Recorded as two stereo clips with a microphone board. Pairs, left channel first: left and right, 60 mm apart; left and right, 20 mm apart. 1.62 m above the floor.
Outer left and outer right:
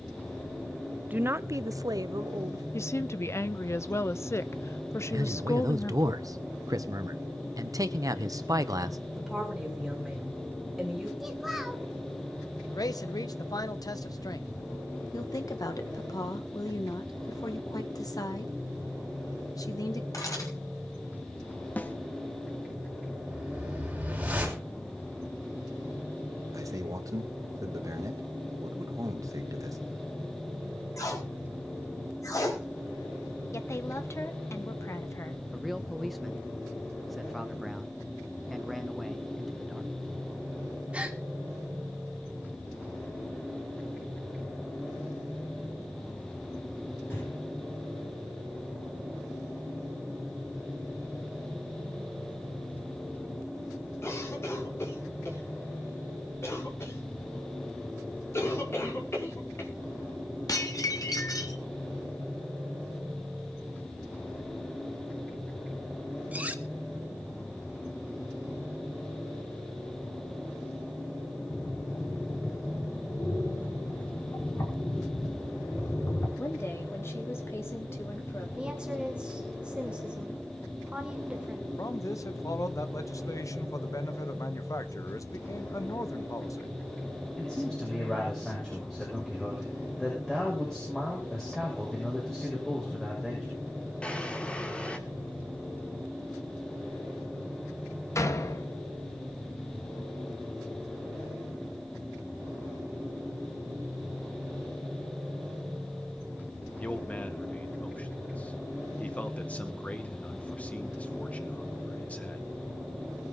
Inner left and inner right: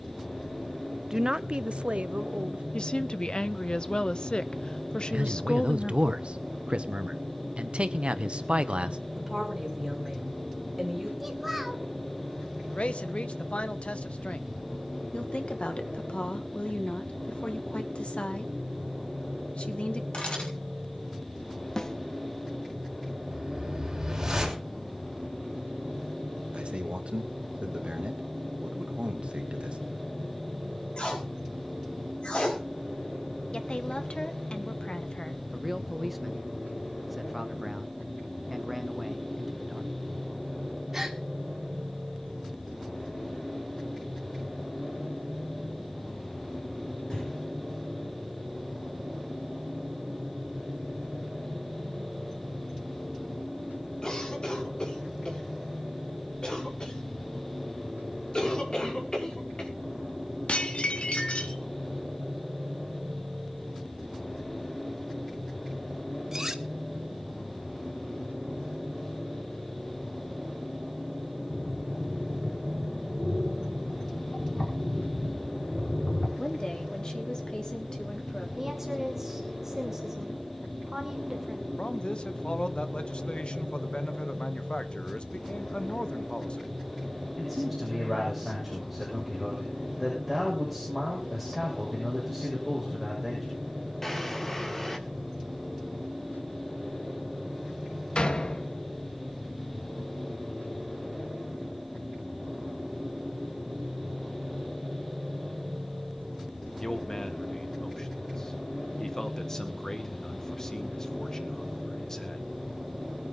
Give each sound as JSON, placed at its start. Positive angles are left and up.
{"t": 1.1, "sound": "a woman speaking", "side_deg": -25, "distance_m": 0.5}
{"t": 2.7, "sound": "a woman speaking", "side_deg": 45, "distance_m": 0.7}
{"t": 5.1, "sound": "a man speaking", "side_deg": -70, "distance_m": 1.2}
{"t": 9.2, "sound": "a woman speaking", "side_deg": 0, "distance_m": 7.0}
{"t": 11.2, "sound": "a child speaking", "side_deg": -5, "distance_m": 2.5}
{"t": 12.7, "sound": "a man speaking", "side_deg": 75, "distance_m": 1.1}
{"t": 15.1, "sound": "a woman speaking", "side_deg": 75, "distance_m": 2.0}
{"t": 20.1, "sound": "a camera shutter", "side_deg": 60, "distance_m": 6.0}
{"t": 21.8, "sound": "a snare drum", "side_deg": 25, "distance_m": 1.1}
{"t": 23.3, "sound": "a whoosh", "side_deg": -20, "distance_m": 5.0}
{"t": 26.5, "sound": "a man speaking", "side_deg": -60, "distance_m": 2.5}
{"t": 31.0, "sound": "tape being pulled", "side_deg": 60, "distance_m": 6.0}
{"t": 33.5, "sound": "a woman speaking", "side_deg": 45, "distance_m": 1.4}
{"t": 35.5, "sound": "a man speaking", "side_deg": 0, "distance_m": 1.3}
{"t": 40.9, "sound": "a gasp", "side_deg": -20, "distance_m": 1.7}
{"t": 47.1, "sound": "breathing", "side_deg": 40, "distance_m": 7.0}
{"t": 54.0, "sound": "a cough", "side_deg": 45, "distance_m": 5.0}
{"t": 60.5, "sound": "dishes clattering", "side_deg": 75, "distance_m": 2.5}
{"t": 66.3, "sound": "cutlery clinking", "side_deg": -25, "distance_m": 1.3}
{"t": 71.5, "sound": "breathing", "side_deg": 50, "distance_m": 5.5}
{"t": 76.4, "sound": "a woman speaking", "side_deg": 45, "distance_m": 3.5}
{"t": 78.6, "sound": "a woman speaking", "side_deg": -15, "distance_m": 1.7}
{"t": 81.8, "sound": "a man speaking", "side_deg": 55, "distance_m": 1.2}
{"t": 87.4, "sound": "a man speaking", "side_deg": 10, "distance_m": 7.0}
{"t": 94.0, "sound": "a drawer", "side_deg": 15, "distance_m": 1.9}
{"t": 98.2, "sound": "a door slam", "side_deg": 50, "distance_m": 1.3}
{"t": 106.8, "sound": "a man speaking", "side_deg": 25, "distance_m": 1.8}